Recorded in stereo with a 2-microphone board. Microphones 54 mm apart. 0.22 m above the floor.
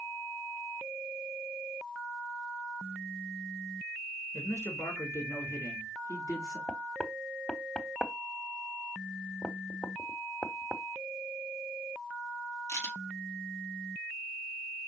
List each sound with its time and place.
4.3 s a man speaking: 60° left (ahead or behind), 3 m
6.7 s knocking: 15° left (ahead or behind), 0.6 m
12.7 s a crack: 65° left (ahead or behind), 5 m